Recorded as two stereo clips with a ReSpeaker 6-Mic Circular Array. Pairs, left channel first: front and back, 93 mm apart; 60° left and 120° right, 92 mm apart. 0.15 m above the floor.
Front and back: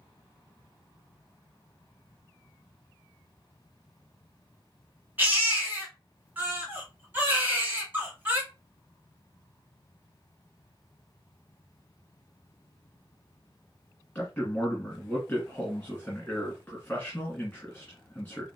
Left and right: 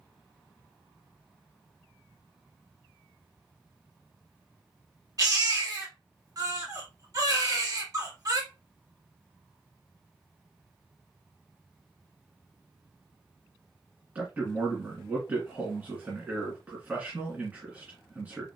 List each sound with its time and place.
5.2 s a baby crying: 120° right, 1.4 m
14.2 s a man speaking: 65° right, 1.7 m